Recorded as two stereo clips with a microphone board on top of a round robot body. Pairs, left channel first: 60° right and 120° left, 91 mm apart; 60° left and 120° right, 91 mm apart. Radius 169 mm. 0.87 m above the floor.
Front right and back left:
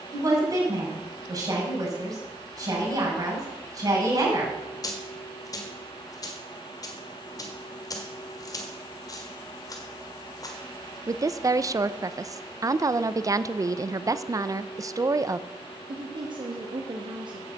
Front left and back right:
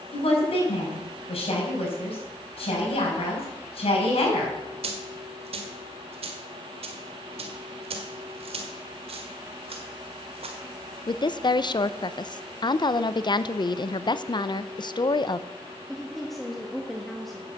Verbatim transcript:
He was a big man, with shaggy whiskers, shaggy eyebrows, shaggy hair. With this very short preface, Aunt Eleanor began to read in her best manner the story of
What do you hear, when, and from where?
0.1 s a woman speaking: 70° left, 6 m
4.8 s a dropped coin: 110° right, 1.5 m
11.1 s a woman speaking: 75° left, 0.8 m
15.9 s a woman speaking: 150° left, 1.9 m